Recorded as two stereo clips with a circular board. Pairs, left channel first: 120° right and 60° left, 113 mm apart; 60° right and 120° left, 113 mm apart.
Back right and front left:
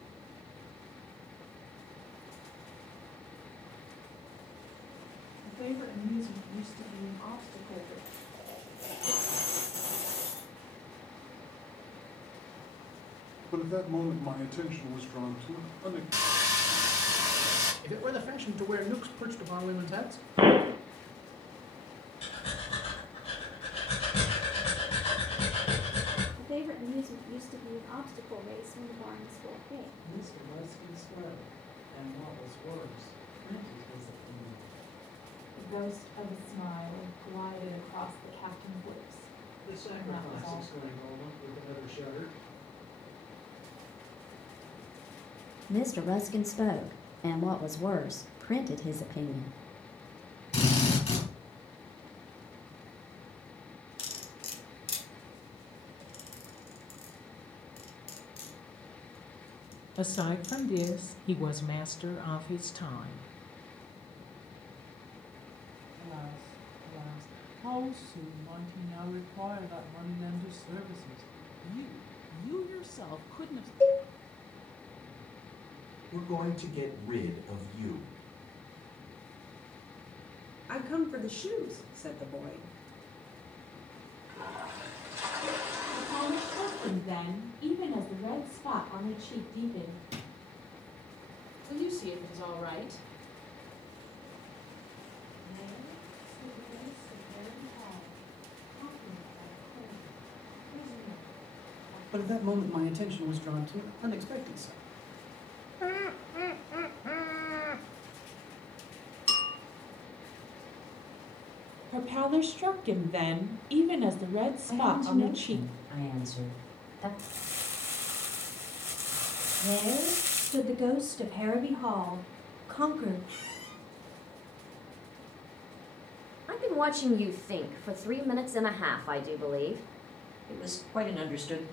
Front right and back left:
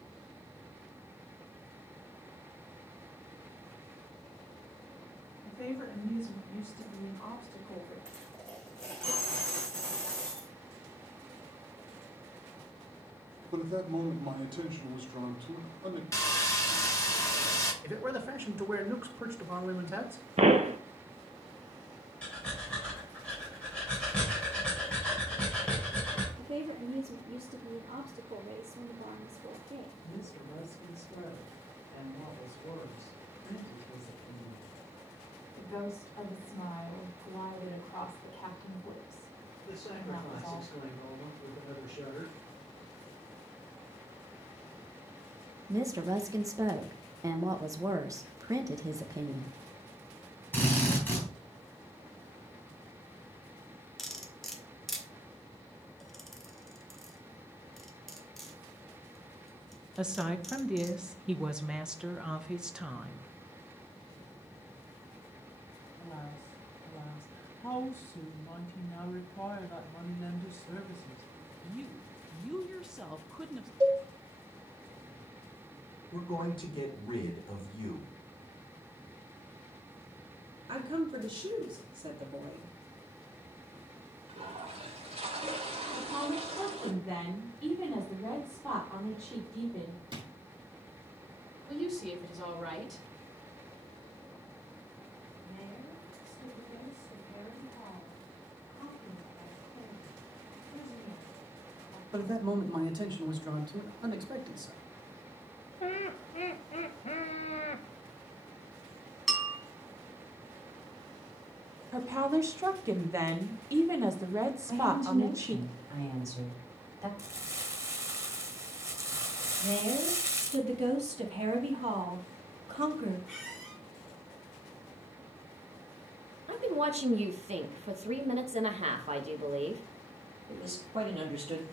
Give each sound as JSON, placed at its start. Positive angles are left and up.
{"t": 5.5, "sound": "a woman speaking", "azimuth_deg": -130, "distance_m": 5.5}
{"t": 8.1, "sound": "a dropped coin", "azimuth_deg": -140, "distance_m": 4.0}
{"t": 13.5, "sound": "a man speaking", "azimuth_deg": 165, "distance_m": 2.5}
{"t": 16.1, "sound": "sawing", "azimuth_deg": 0, "distance_m": 1.2}
{"t": 17.8, "sound": "a man speaking", "azimuth_deg": 50, "distance_m": 1.9}
{"t": 20.4, "sound": "a pop", "azimuth_deg": 105, "distance_m": 0.7}
{"t": 22.2, "sound": "breathing", "azimuth_deg": -140, "distance_m": 4.0}
{"t": 26.4, "sound": "a woman speaking", "azimuth_deg": 115, "distance_m": 2.5}
{"t": 30.0, "sound": "a woman speaking", "azimuth_deg": -125, "distance_m": 4.0}
{"t": 35.5, "sound": "a woman speaking", "azimuth_deg": -125, "distance_m": 6.5}
{"t": 39.6, "sound": "a man speaking", "azimuth_deg": -115, "distance_m": 4.0}
{"t": 45.7, "sound": "a woman speaking", "azimuth_deg": 180, "distance_m": 1.0}
{"t": 50.5, "sound": "a drill", "azimuth_deg": -130, "distance_m": 4.0}
{"t": 54.0, "sound": "cutlery clinking", "azimuth_deg": -145, "distance_m": 1.8}
{"t": 60.0, "sound": "a woman speaking", "azimuth_deg": -155, "distance_m": 1.0}
{"t": 66.0, "sound": "a woman speaking", "azimuth_deg": 10, "distance_m": 1.8}
{"t": 71.6, "sound": "a woman speaking", "azimuth_deg": -155, "distance_m": 0.7}
{"t": 73.8, "sound": "a cowbell", "azimuth_deg": 170, "distance_m": 3.0}
{"t": 76.1, "sound": "a man speaking", "azimuth_deg": -100, "distance_m": 4.0}
{"t": 80.7, "sound": "a woman speaking", "azimuth_deg": 165, "distance_m": 2.5}
{"t": 84.3, "sound": "a toilet flushing", "azimuth_deg": 125, "distance_m": 2.0}
{"t": 85.9, "sound": "a woman speaking", "azimuth_deg": -140, "distance_m": 3.5}
{"t": 90.1, "sound": "a drawer", "azimuth_deg": 80, "distance_m": 1.8}
{"t": 91.7, "sound": "a woman speaking", "azimuth_deg": -150, "distance_m": 4.0}
{"t": 95.4, "sound": "a woman speaking", "azimuth_deg": -125, "distance_m": 3.5}
{"t": 102.1, "sound": "a man speaking", "azimuth_deg": 70, "distance_m": 1.9}
{"t": 105.8, "sound": "laughter", "azimuth_deg": -60, "distance_m": 0.8}
{"t": 109.3, "sound": "a bell", "azimuth_deg": -150, "distance_m": 3.5}
{"t": 111.9, "sound": "a woman speaking", "azimuth_deg": 60, "distance_m": 1.1}
{"t": 114.7, "sound": "a woman speaking", "azimuth_deg": 180, "distance_m": 3.5}
{"t": 117.2, "sound": "crumpling", "azimuth_deg": 95, "distance_m": 1.0}
{"t": 119.6, "sound": "a woman speaking", "azimuth_deg": 110, "distance_m": 2.0}
{"t": 123.3, "sound": "a squeak", "azimuth_deg": -150, "distance_m": 5.0}
{"t": 126.5, "sound": "a woman speaking", "azimuth_deg": 125, "distance_m": 1.2}
{"t": 130.5, "sound": "a man speaking", "azimuth_deg": 145, "distance_m": 1.9}